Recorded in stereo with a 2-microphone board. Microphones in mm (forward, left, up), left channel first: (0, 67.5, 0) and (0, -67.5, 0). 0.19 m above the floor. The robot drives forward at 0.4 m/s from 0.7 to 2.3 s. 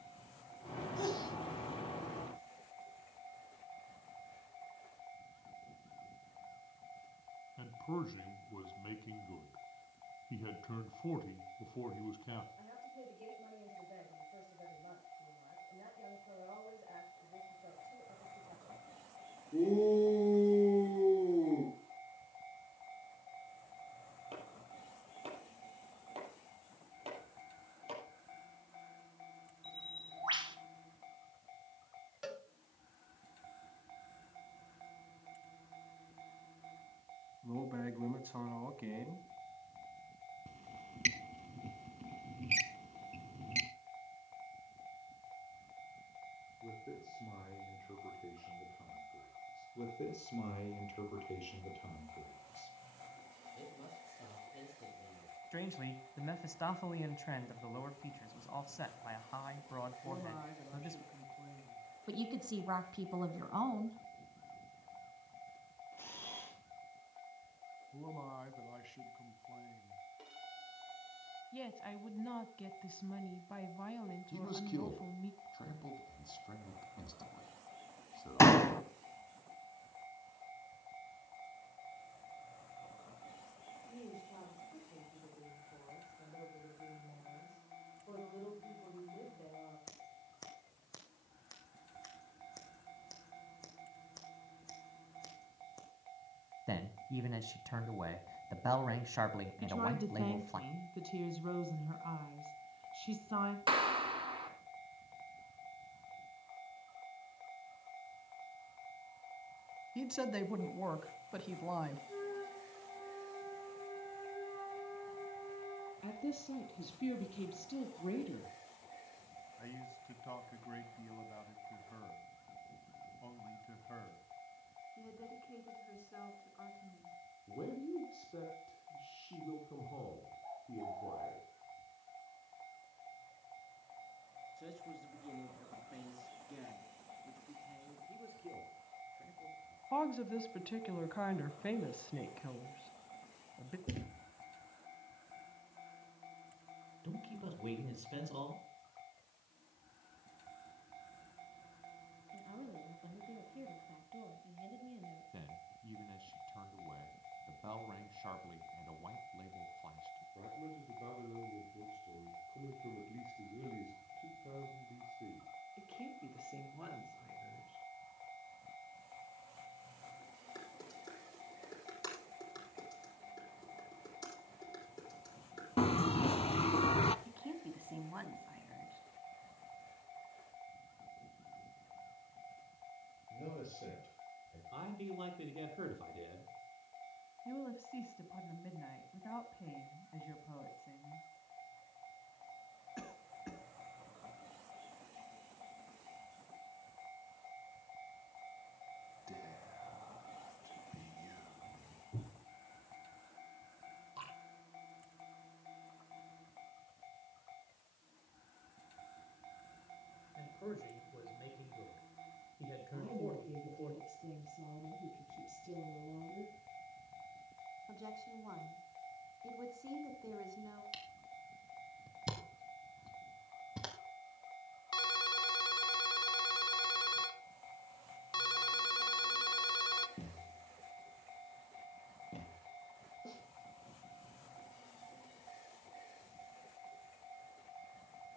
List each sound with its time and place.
1.0 s a sneeze: 30° left (ahead or behind), 1.9 m
7.6 s a man speaking: 35° left (ahead or behind), 1.2 m
12.6 s a woman speaking: 70° right (ahead or behind), 7.5 m
19.5 s a shout: 15° left (ahead or behind), 4 m
24.3 s chopping: 45° right (ahead or behind), 5.5 m
29.6 s a bird: 35° right (ahead or behind), 1.3 m
32.2 s a cowbell: 5° right (ahead or behind), 1.2 m
37.4 s a man speaking: 15° right (ahead or behind), 1.4 m
40.5 s a squeak: 55° right (ahead or behind), 0.7 m
46.6 s a man speaking: 10° left (ahead or behind), 3.5 m
49.8 s a man speaking: 55° left (ahead or behind), 4 m
53.5 s a man speaking: 50° left (ahead or behind), 4.5 m
55.5 s a man speaking: 20° left (ahead or behind), 1.0 m
60.0 s a man speaking: 10° right (ahead or behind), 1.8 m
62.1 s a woman speaking: 30° right (ahead or behind), 1.4 m
65.9 s a camera shutter: 15° left (ahead or behind), 1.6 m
67.9 s a man speaking: centre (ahead or behind), 1.3 m
70.2 s a violin: 5° right (ahead or behind), 5.5 m
71.5 s a woman speaking: 10° left (ahead or behind), 1.1 m
74.3 s a man speaking: 35° left (ahead or behind), 1.8 m
78.4 s a door slam: 20° left (ahead or behind), 1.0 m
83.9 s a woman speaking: 55° left (ahead or behind), 6 m
89.9 s scissors: 30° left (ahead or behind), 2.5 m
96.7 s a man speaking: 25° right (ahead or behind), 1.0 m
99.6 s a woman speaking: 45° right (ahead or behind), 1.7 m
103.7 s a clap: 40° right (ahead or behind), 2 m
110.0 s a woman speaking: 5° right (ahead or behind), 1.0 m
112.1 s a flute: 20° left (ahead or behind), 4.5 m
116.0 s a woman speaking: 50° left (ahead or behind), 3 m
119.6 s a man speaking: 20° left (ahead or behind), 1.3 m
125.0 s a woman speaking: 15° left (ahead or behind), 2.5 m
127.5 s a man speaking: 45° left (ahead or behind), 2.5 m
130.4 s a bird: 5° left (ahead or behind), 5.5 m
134.6 s a man speaking: centre (ahead or behind), 2.5 m
138.1 s a man speaking: 15° right (ahead or behind), 3.5 m
139.9 s a woman speaking: 10° left (ahead or behind), 1.0 m
143.9 s a thud: 80° right, 1.4 m
147.0 s a man speaking: 60° right (ahead or behind), 3 m
152.3 s a woman speaking: 60° right (ahead or behind), 2.5 m
155.3 s a man speaking: 35° right (ahead or behind), 1.2 m
160.3 s a man speaking: 65° right (ahead or behind), 3.5 m
165.8 s a woman speaking: 5° right (ahead or behind), 4.5 m
170.6 s typing on a keyboard: 25° left (ahead or behind), 5.5 m
175.8 s a bell: 45° left (ahead or behind), 0.5 m
177.2 s a woman speaking: 15° right (ahead or behind), 1.7 m
183.3 s a man speaking: 70° left (ahead or behind), 6.5 m
184.7 s a man speaking: 50° right (ahead or behind), 3 m
187.4 s a woman speaking: 15° left (ahead or behind), 1.5 m
193.0 s a cough: 5° left (ahead or behind), 2 m
199.3 s whispering: 25° right (ahead or behind), 1.2 m
202.1 s a thud: 65° left (ahead or behind), 10 m
204.2 s dripping: 45° right (ahead or behind), 6.5 m
210.4 s a man speaking: 25° left (ahead or behind), 4 m
212.9 s a woman speaking: 60° right (ahead or behind), 7 m
217.9 s a woman speaking: 25° right (ahead or behind), 2.5 m
220.9 s a camera shutter: 5° right (ahead or behind), 2 m
224.9 s a ringtone: 30° left (ahead or behind), 0.6 m
230.2 s a thud: 50° left (ahead or behind), 4.5 m
233.2 s a snare drum: 30° left (ahead or behind), 4 m